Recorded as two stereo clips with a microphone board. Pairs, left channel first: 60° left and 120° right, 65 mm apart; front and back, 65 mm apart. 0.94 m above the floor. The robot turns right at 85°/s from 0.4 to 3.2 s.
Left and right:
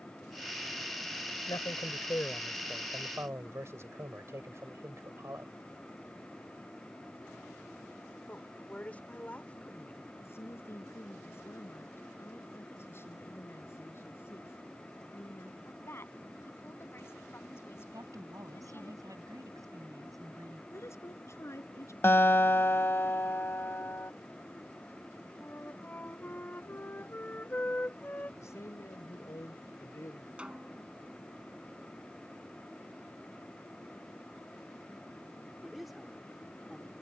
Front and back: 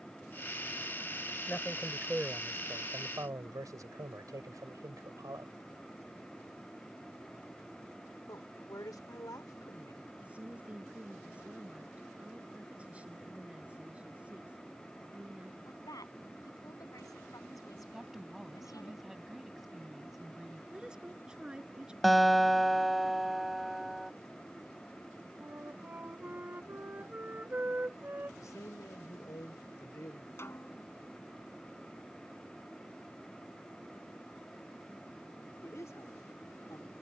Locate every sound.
1.5 s a man speaking: 50° left; by 5.5 s 160° right
8.3 s a woman speaking: 5° right
10.2 s a woman speaking: 110° left
15.6 s a woman speaking: 10° left
17.9 s a woman speaking: 95° right
20.7 s a woman speaking: 105° left
22.0 s a guitar: 90° left
25.4 s a flute: 120° left
28.4 s a man speaking: 25° left
30.4 s a snare drum: 45° right
35.6 s a man speaking: 35° right